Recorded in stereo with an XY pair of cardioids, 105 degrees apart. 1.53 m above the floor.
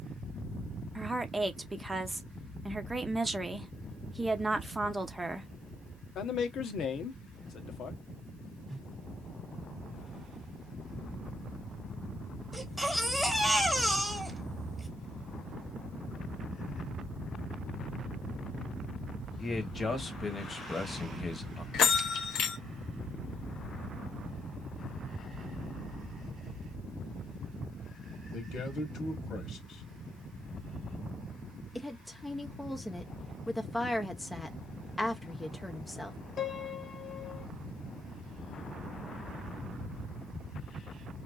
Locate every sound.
0.9 s a woman speaking: 15° right, 0.9 m
6.2 s a man speaking: 60° left, 1.0 m
8.7 s a whoosh: 20° right, 1.3 m
12.5 s a baby crying: straight ahead, 1.5 m
19.4 s a man speaking: 30° left, 1.2 m
21.7 s a bell: 65° left, 0.7 m
28.3 s a man speaking: 55° left, 1.3 m
31.8 s a woman speaking: 10° left, 0.8 m
36.4 s a piano: 50° left, 0.7 m